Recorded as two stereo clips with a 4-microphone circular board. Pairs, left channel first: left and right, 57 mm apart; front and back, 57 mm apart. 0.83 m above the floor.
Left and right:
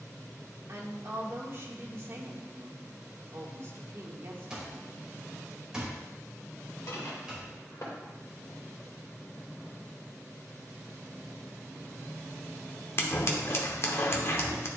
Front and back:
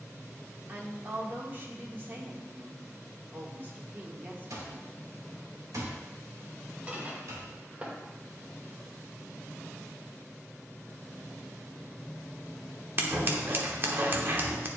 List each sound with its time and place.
0.7 s a woman speaking: 130° right, 1.7 m
4.5 s an alarm clock: 165° right, 2.5 m
6.9 s dishes clattering: 115° left, 2 m
13.0 s scissors: 130° left, 1.0 m